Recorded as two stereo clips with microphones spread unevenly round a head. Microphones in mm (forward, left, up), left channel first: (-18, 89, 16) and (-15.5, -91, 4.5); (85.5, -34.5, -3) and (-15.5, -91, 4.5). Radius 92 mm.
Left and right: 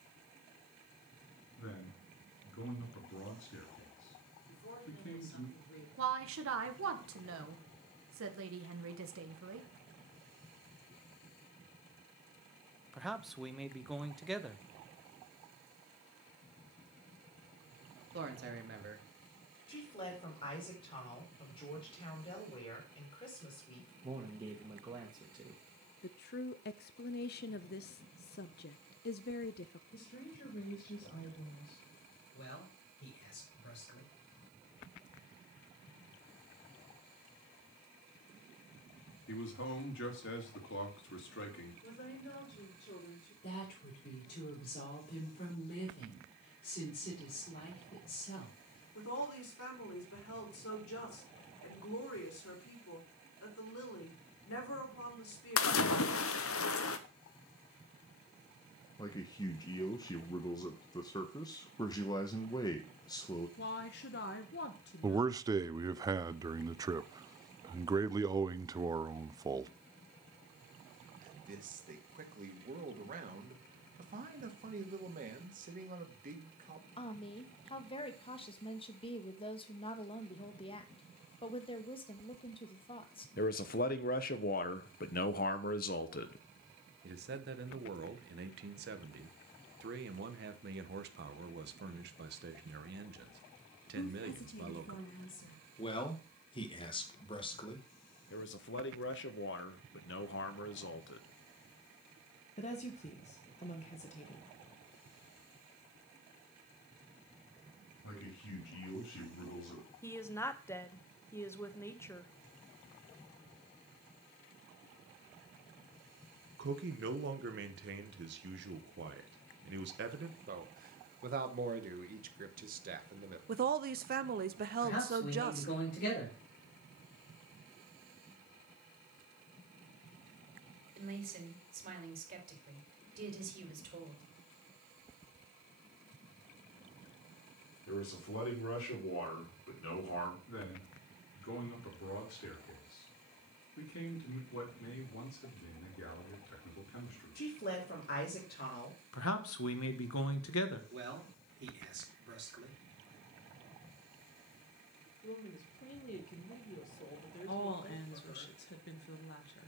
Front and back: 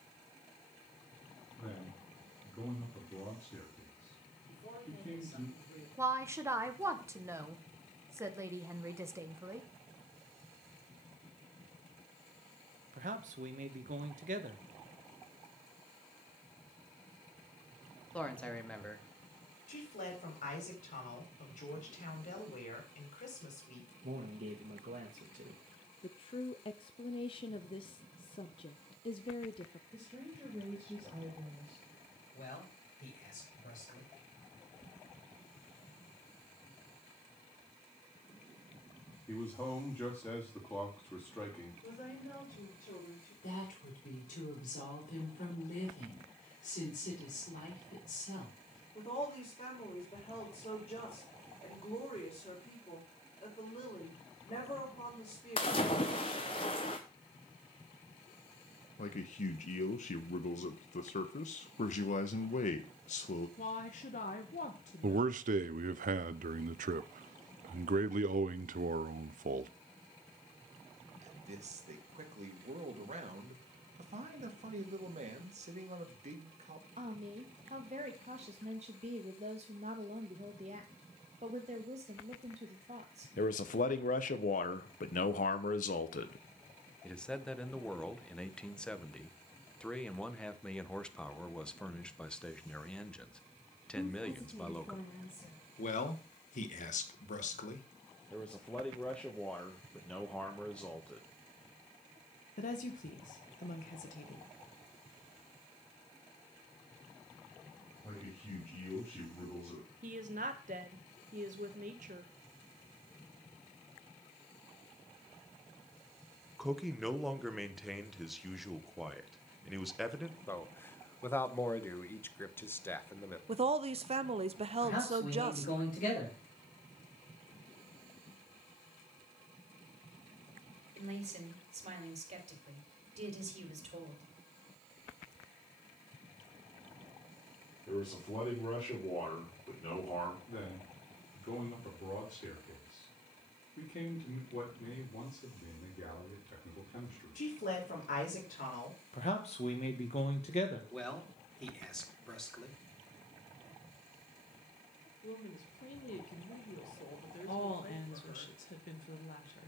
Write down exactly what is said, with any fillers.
Then, going up a broad staircase, he came to... Why should I want to know? Said Lady Henry disdainfully. Perhaps we may be going together. Florence, I remember. She fled from Isaac Tunnel of Georgetown, Delaware in Christmas week. Morton gave him a glance or two. The true explanation of this subject is very difficult. The stranger raised his eyebrows. Well, he asked brusquely. He was home just as the clocks were striking. Was I not your children? That would be to absolve him from living, since it is life itself. With all these families beheld so just and glorious her people, that the lily never upon the spear. Like a huge eel, she wriggles at the surface, where she lies in wait, slow. Why should I want to? The worst day we have had during the trip, and greatly owing to our own fault. At this, they quickly whirled around to find a funny little man sitting on a big cup. Ah me, how very cautious men should be with those who not alone behold the act, but with their wisdom look into the thoughts. There was a flooding rush of water, but no harm resulted. It is said that in the world, in eighteen seventy, three and one half million horsepower was furnished by stationary engines, ten millions by locomotives. Well, he asked brusquely. There was a flooding rush of water, but no harm resulted. But as you please, the monk hesitated. Like a huge eel, she wriggles it. He is not dead. He is with nature. Koki no longer maintained his usual quiet, and it was evident, though. Without more ado, each gripped his staff in the middle. With all these families beheld Perhaps so we just. May be going together. Mason, smiling skeptically, did as he was told. There was a flooding rush of water, but no harm. Then, going up a broad staircase, we came to what may once have been a gallery of technical chemistry. She fled from Isaac Tunnel. Perhaps we may be going together. Well, he asked brusquely. The woman is plainly a convivial soul, but there's all answers have been for the latter.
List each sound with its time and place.
1.6 s a man speaking: 110° left, 3.5 m
4.5 s a woman speaking: 60° left, 4.5 m
6.0 s a woman speaking: 85° right, 1.5 m
12.9 s a man speaking: straight behind, 0.9 m
18.1 s a man speaking: 50° right, 1.9 m
19.7 s a woman speaking: 25° left, 4 m
24.0 s a man speaking: 155° right, 1.7 m
26.0 s a woman speaking: 65° left, 0.5 m
29.9 s a woman speaking: 125° left, 2.5 m
32.3 s a man speaking: 55° left, 5 m
39.3 s a man speaking: 110° left, 2.5 m
41.8 s a woman speaking: 45° left, 5 m
43.4 s a woman speaking: 40° left, 4.5 m
49.0 s a woman speaking: 90° left, 4 m
55.6 s a splash: 90° left, 0.9 m
59.0 s a man speaking: 20° left, 0.9 m
63.6 s a woman speaking: 60° left, 0.8 m
65.0 s a man speaking: 160° right, 0.6 m
71.2 s a man speaking: 135° right, 2.0 m
77.0 s a woman speaking: 150° left, 1.4 m
83.4 s a man speaking: 45° left, 0.9 m
87.0 s a man speaking: 55° right, 1.2 m
94.0 s a woman speaking: 110° left, 2.5 m
95.8 s a man speaking: 25° left, 1.5 m
98.3 s a man speaking: 115° left, 1.2 m
102.6 s a woman speaking: 35° left, 1.1 m
108.0 s a man speaking: 105° left, 3.5 m
110.0 s a woman speaking: 165° left, 1.0 m
116.6 s a man speaking: 60° right, 1.5 m
120.5 s a man speaking: 45° right, 1.1 m
123.5 s a woman speaking: 120° right, 0.8 m
124.8 s a man speaking: 45° left, 4 m
130.9 s a woman speaking: 130° right, 3.5 m
137.9 s a man speaking: 95° left, 4 m
140.5 s a man speaking: 75° left, 4.5 m
147.3 s a woman speaking: 50° left, 4 m
149.1 s a man speaking: 85° left, 1.5 m
150.9 s a man speaking: 55° right, 3.5 m
155.2 s a woman speaking: 40° left, 1.8 m
157.5 s a woman speaking: 55° left, 1.5 m